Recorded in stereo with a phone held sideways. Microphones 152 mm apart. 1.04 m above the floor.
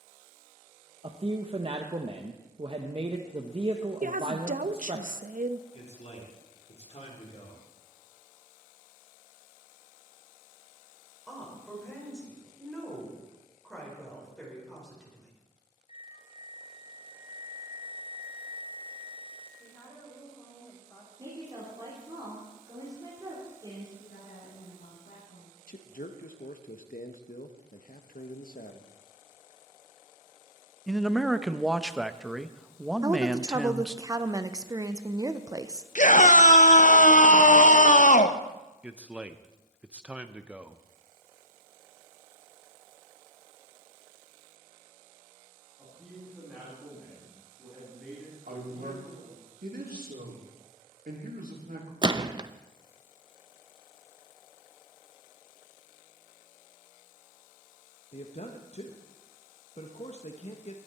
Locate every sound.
1.0 s a man speaking: 40° right (ahead or behind), 0.9 m
4.0 s a woman speaking: 60° right (ahead or behind), 0.9 m
5.7 s a man speaking: 45° left (ahead or behind), 3.5 m
11.3 s a woman speaking: centre (ahead or behind), 4.5 m
15.9 s a flute: 40° left (ahead or behind), 0.8 m
19.6 s a woman speaking: 25° left (ahead or behind), 5.5 m
21.2 s a woman speaking: 30° right (ahead or behind), 3.5 m
24.0 s a woman speaking: 80° left, 7 m
25.7 s a man speaking: 70° left (ahead or behind), 1.1 m
30.9 s a man speaking: 5° right (ahead or behind), 0.7 m
33.0 s a woman speaking: 20° right (ahead or behind), 0.6 m
36.0 s a scream: 55° left (ahead or behind), 0.8 m
38.8 s a man speaking: 5° right (ahead or behind), 0.7 m
45.8 s a man speaking: centre (ahead or behind), 6.5 m
48.5 s a man speaking: 75° right (ahead or behind), 3.5 m
52.0 s a gunshot: 30° right (ahead or behind), 0.6 m
58.1 s a man speaking: 45° left (ahead or behind), 1.1 m